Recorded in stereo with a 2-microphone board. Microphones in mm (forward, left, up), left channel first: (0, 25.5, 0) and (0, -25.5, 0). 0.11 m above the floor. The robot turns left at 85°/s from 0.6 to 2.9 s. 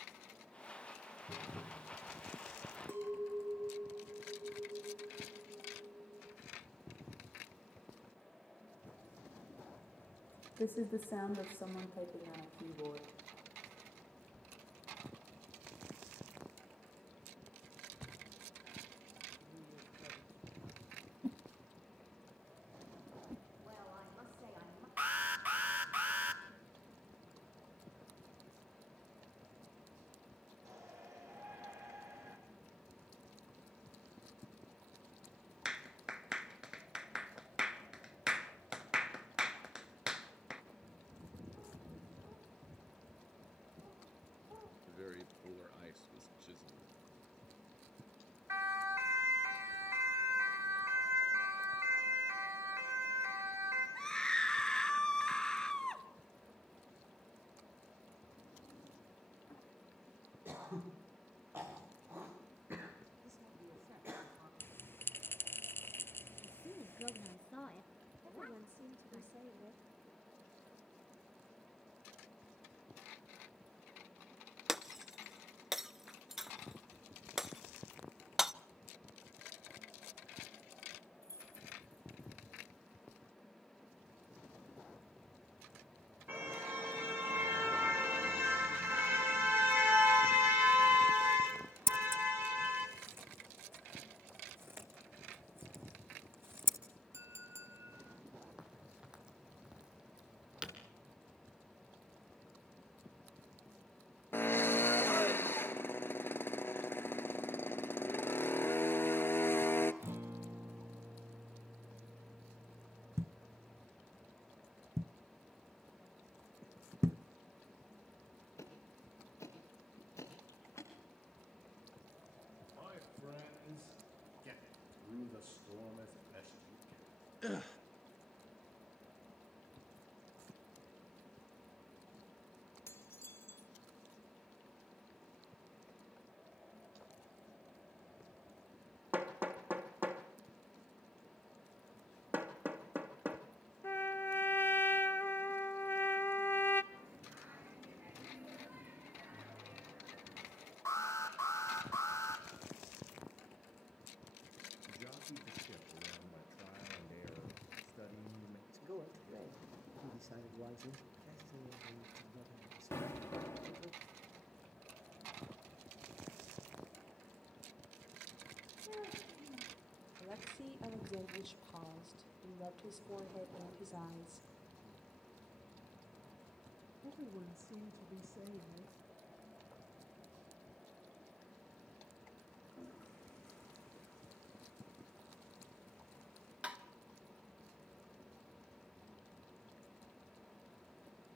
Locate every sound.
1.3 s tapping: 5° left (ahead or behind), 9 m; by 2.2 s 75° right (ahead or behind), 9 m
2.9 s a clink: 45° right (ahead or behind), 1.5 m
8.8 s typing on a keyboard: 40° left (ahead or behind), 5 m
14.3 s a thud: 5° right (ahead or behind), 3.5 m
19.4 s a man speaking: 45° right (ahead or behind), 3 m
21.2 s a whoosh: 30° right (ahead or behind), 0.5 m
23.6 s a woman speaking: 45° right (ahead or behind), 7.5 m
25.0 s an alarm: 35° right (ahead or behind), 1.8 m
30.6 s a shout: 75° right (ahead or behind), 6 m
35.6 s a clap: 15° right (ahead or behind), 1.4 m
40.8 s a bird: 50° right (ahead or behind), 4 m
44.9 s a man speaking: 15° right (ahead or behind), 1.4 m
48.5 s a siren: 65° right (ahead or behind), 8 m; by 53.9 s 75° right (ahead or behind), 10.5 m
54.0 s a scream: 15° left (ahead or behind), 1.5 m
58.2 s a drawer: 75° left (ahead or behind), 2.5 m
60.5 s throat clearing: 40° right (ahead or behind), 8 m
63.2 s a woman speaking: 75° right (ahead or behind), 4.5 m
64.6 s a bell: 45° left (ahead or behind), 1.1 m
66.4 s a woman speaking: 20° left (ahead or behind), 1.7 m
68.2 s a woman speaking: 55° right (ahead or behind), 3.5 m
74.7 s breaking glass: 10° right (ahead or behind), 0.6 m
81.2 s keys jangling: 80° left, 9 m
86.3 s a car horn: 40° right (ahead or behind), 8.5 m
91.9 s scissors: 45° right (ahead or behind), 1.5 m
97.1 s a clink: 60° right (ahead or behind), 2.0 m
98.6 s a crack: 15° right (ahead or behind), 4 m
104.3 s a drill: 45° left (ahead or behind), 1.6 m
110.0 s a guitar: 50° right (ahead or behind), 0.5 m
113.2 s a thud: 65° right (ahead or behind), 0.7 m
118.6 s ticking: 60° left (ahead or behind), 10 m
122.7 s a man speaking: 45° right (ahead or behind), 8 m
127.4 s a gasp: 5° left (ahead or behind), 1.7 m
132.9 s dishes clattering: 55° left (ahead or behind), 2 m
139.1 s hammering: 40° right (ahead or behind), 3 m
143.8 s a trumpet: 45° left (ahead or behind), 1.1 m
146.9 s singing: 35° right (ahead or behind), 2 m
150.8 s an alarm: 70° left (ahead or behind), 4 m
154.9 s a man speaking: 80° left, 6.5 m
158.7 s a man speaking: 75° right (ahead or behind), 4.5 m
162.9 s an explosion: 60° left (ahead or behind), 2 m
168.8 s a child speaking: 55° right (ahead or behind), 5 m
170.2 s a woman speaking: centre (ahead or behind), 3.5 m
177.0 s a woman speaking: 60° right (ahead or behind), 3 m
182.7 s a toilet flushing: 15° left (ahead or behind), 9 m
186.6 s tapping: 25° right (ahead or behind), 1.9 m